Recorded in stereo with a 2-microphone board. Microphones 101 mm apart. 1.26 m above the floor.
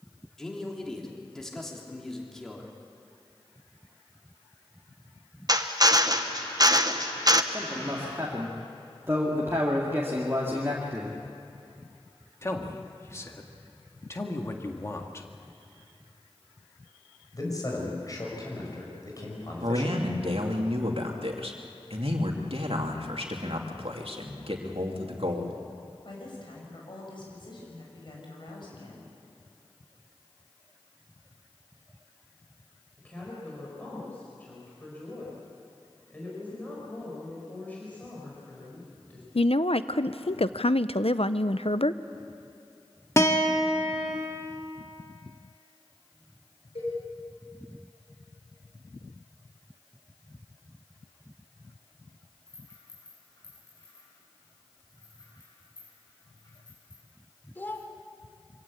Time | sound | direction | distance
0.4 | a man speaking | 5° left (ahead or behind) | 3 m
5.5 | a drill | 40° right (ahead or behind) | 0.9 m
7.5 | a man speaking | 25° right (ahead or behind) | 2 m
12.4 | a man speaking | 30° left (ahead or behind) | 2.0 m
17.3 | a man speaking | 35° left (ahead or behind) | 6 m
19.6 | a man speaking | 70° right (ahead or behind) | 2.5 m
26.0 | a woman speaking | 50° left (ahead or behind) | 7 m
33.0 | a woman speaking | 15° left (ahead or behind) | 5 m
39.4 | a woman speaking | 70° left (ahead or behind) | 0.6 m
43.2 | a guitar | 30° left (ahead or behind) | 2 m
46.8 | a cowbell | 80° left | 8.5 m
52.5 | a rattle | 45° left (ahead or behind) | 8 m
57.5 | a child speaking | 20° left (ahead or behind) | 2.0 m